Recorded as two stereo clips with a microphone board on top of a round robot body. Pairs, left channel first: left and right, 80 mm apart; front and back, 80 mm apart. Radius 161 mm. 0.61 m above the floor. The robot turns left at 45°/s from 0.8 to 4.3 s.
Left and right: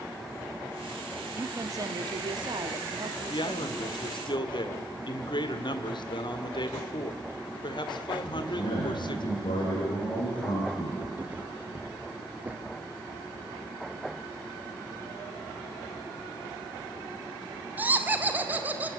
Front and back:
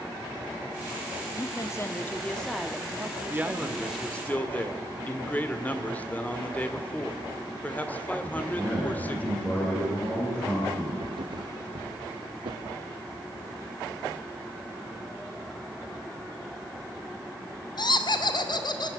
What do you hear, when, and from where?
1.4 s a woman speaking: 35° right, 1.8 m; by 3.8 s 145° right, 1.8 m
3.3 s a man speaking: 115° left, 2 m; by 9.2 s 70° left, 2 m
8.2 s a man speaking: 75° left, 9 m
11.0 s a thud: 160° right, 1.8 m
17.8 s laughter: 20° right, 2.5 m